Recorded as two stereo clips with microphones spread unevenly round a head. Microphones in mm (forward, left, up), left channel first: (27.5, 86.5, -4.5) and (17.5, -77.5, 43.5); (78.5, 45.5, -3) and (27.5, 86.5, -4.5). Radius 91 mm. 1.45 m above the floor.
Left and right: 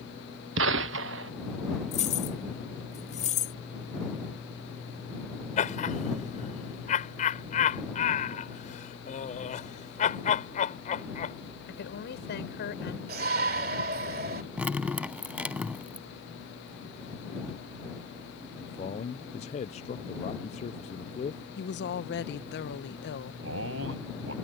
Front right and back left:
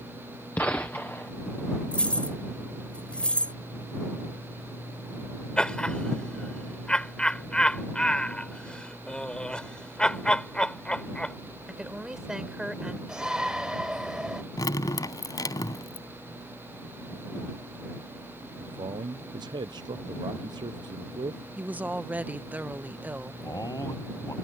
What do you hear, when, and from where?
0.6 s a gunshot: 115° right
1.9 s keys jangling: 35° left
5.6 s laughter: 40° left
11.7 s a woman speaking: 60° left
13.1 s a shout: 135° right
14.6 s dripping: 20° right
18.6 s a man speaking: 140° left
21.6 s a woman speaking: 75° left
23.4 s a man speaking: 110° right